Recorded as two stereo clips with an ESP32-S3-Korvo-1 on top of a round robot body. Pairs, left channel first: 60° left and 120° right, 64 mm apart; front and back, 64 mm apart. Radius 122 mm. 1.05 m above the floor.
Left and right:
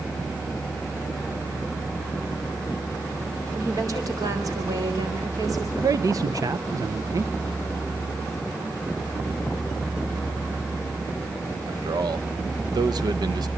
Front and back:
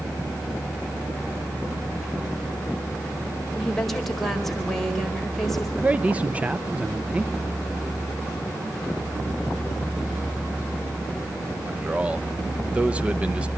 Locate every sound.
3.5 s a woman speaking: 85° right, 4 m
5.8 s a man speaking: 115° right, 1.0 m
11.7 s a man speaking: 110° right, 0.9 m